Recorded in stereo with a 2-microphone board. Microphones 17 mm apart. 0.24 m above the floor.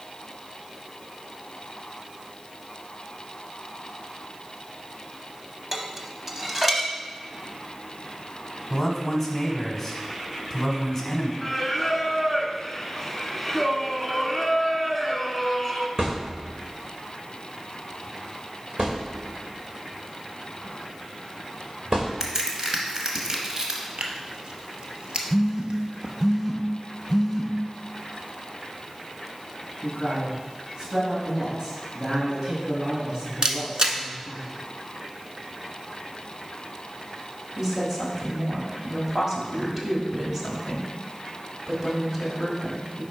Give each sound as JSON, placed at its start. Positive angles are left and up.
{"t": 5.7, "sound": "dishes clattering", "side_deg": -15, "distance_m": 0.8}
{"t": 8.7, "sound": "a man speaking", "side_deg": 15, "distance_m": 1.2}
{"t": 11.4, "sound": "singing", "side_deg": 5, "distance_m": 0.5}
{"t": 16.0, "sound": "a thud", "side_deg": -60, "distance_m": 1.9}
{"t": 22.2, "sound": "a crack", "side_deg": -40, "distance_m": 1.4}
{"t": 24.0, "sound": "tearing paper", "side_deg": -75, "distance_m": 0.9}
{"t": 25.3, "sound": "a phone buzzing", "side_deg": -15, "distance_m": 1.0}
{"t": 29.8, "sound": "a man speaking", "side_deg": -40, "distance_m": 2.0}
{"t": 33.4, "sound": "a camera shutter", "side_deg": -50, "distance_m": 0.8}
{"t": 37.6, "sound": "a woman speaking", "side_deg": -15, "distance_m": 1.5}